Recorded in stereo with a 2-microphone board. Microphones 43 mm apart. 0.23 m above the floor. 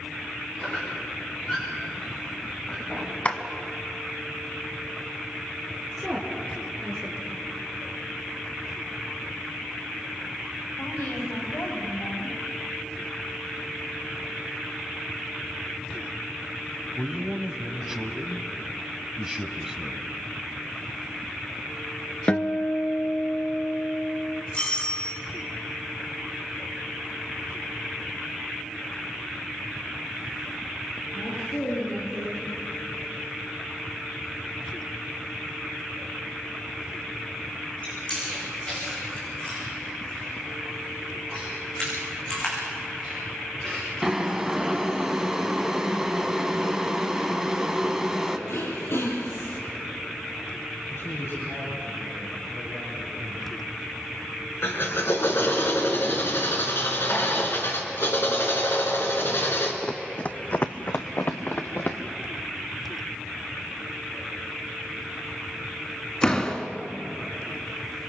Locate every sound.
0.6 s a squeak: 20° left (ahead or behind), 7 m
3.2 s a clap: 35° left (ahead or behind), 1.5 m
6.0 s a woman speaking: 5° left (ahead or behind), 4.5 m
10.8 s a woman speaking: 70° left (ahead or behind), 9 m
16.9 s a man speaking: 10° right (ahead or behind), 1.3 m
22.3 s a guitar: 30° left (ahead or behind), 0.7 m
24.5 s a doorbell: 30° left (ahead or behind), 2.5 m
31.1 s a woman speaking: 65° left (ahead or behind), 9.5 m
37.8 s chewing: 30° left (ahead or behind), 8 m
44.0 s boiling: 15° right (ahead or behind), 1.6 m
48.5 s throat clearing: 70° left (ahead or behind), 3.5 m
50.9 s a man speaking: 70° left (ahead or behind), 4.5 m
54.6 s a drill: 65° left (ahead or behind), 2.5 m
59.8 s running footsteps: 25° left (ahead or behind), 0.6 m; by 62.0 s 45° left (ahead or behind), 2.0 m
66.2 s a door slam: 25° left (ahead or behind), 2.0 m